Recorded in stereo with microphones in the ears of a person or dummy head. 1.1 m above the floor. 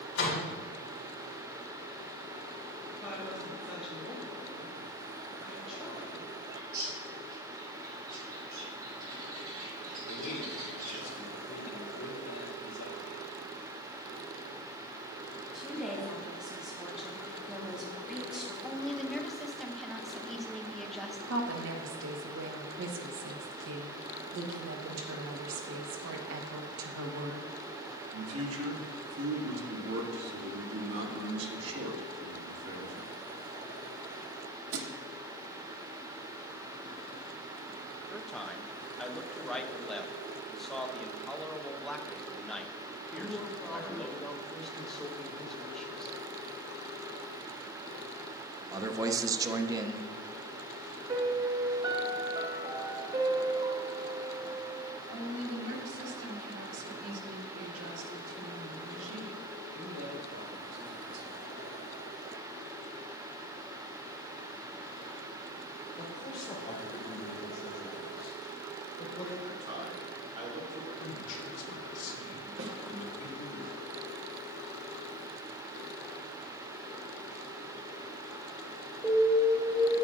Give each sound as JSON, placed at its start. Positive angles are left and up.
{"t": 0.1, "sound": "a door slam", "side_deg": 65, "distance_m": 3.0}
{"t": 3.0, "sound": "a woman speaking", "side_deg": 0, "distance_m": 1.5}
{"t": 6.5, "sound": "a bird", "side_deg": -45, "distance_m": 2.0}
{"t": 10.1, "sound": "a man speaking", "side_deg": 85, "distance_m": 2.5}
{"t": 15.5, "sound": "a woman speaking", "side_deg": 0, "distance_m": 1.7}
{"t": 18.6, "sound": "a woman speaking", "side_deg": 5, "distance_m": 0.8}
{"t": 21.3, "sound": "a woman speaking", "side_deg": -65, "distance_m": 1.2}
{"t": 28.1, "sound": "a man speaking", "side_deg": -75, "distance_m": 1.6}
{"t": 34.7, "sound": "a thud", "side_deg": -60, "distance_m": 1.0}
{"t": 38.1, "sound": "a man speaking", "side_deg": 5, "distance_m": 0.7}
{"t": 43.1, "sound": "a man speaking", "side_deg": 5, "distance_m": 1.2}
{"t": 48.7, "sound": "a man speaking", "side_deg": -15, "distance_m": 0.5}
{"t": 51.1, "sound": "a piano", "side_deg": -20, "distance_m": 0.8}
{"t": 55.1, "sound": "a woman speaking", "side_deg": -80, "distance_m": 1.9}
{"t": 59.8, "sound": "a man speaking", "side_deg": -75, "distance_m": 2.0}
{"t": 66.0, "sound": "a man speaking", "side_deg": 30, "distance_m": 3.5}
{"t": 69.4, "sound": "a man speaking", "side_deg": -35, "distance_m": 2.5}
{"t": 71.0, "sound": "a man speaking", "side_deg": 85, "distance_m": 2.5}
{"t": 72.6, "sound": "a snare drum", "side_deg": -75, "distance_m": 1.5}
{"t": 79.0, "sound": "an alarm", "side_deg": -10, "distance_m": 1.1}